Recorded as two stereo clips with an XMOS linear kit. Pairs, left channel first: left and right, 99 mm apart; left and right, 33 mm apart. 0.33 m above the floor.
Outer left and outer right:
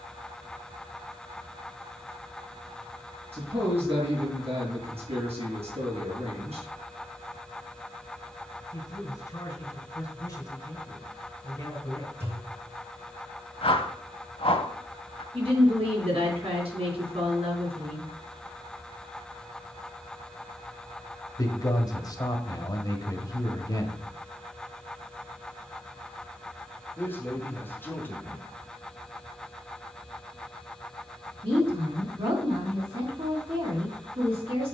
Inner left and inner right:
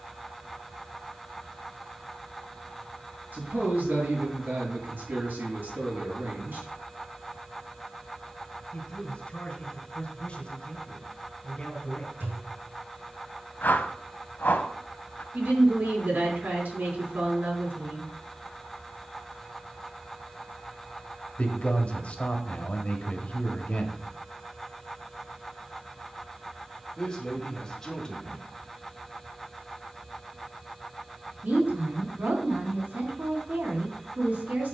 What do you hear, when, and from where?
3.3 s a man speaking: 75° right (ahead or behind), 5 m
8.7 s a man speaking: 30° left (ahead or behind), 3 m
12.2 s a thud: 85° right, 3.5 m
13.6 s a whoosh: 65° left (ahead or behind), 0.7 m
15.3 s a woman speaking: 70° right (ahead or behind), 3.5 m
21.4 s a man speaking: 40° left (ahead or behind), 1.4 m
27.0 s a man speaking: 20° left (ahead or behind), 1.3 m
31.4 s a woman speaking: 65° right (ahead or behind), 3.5 m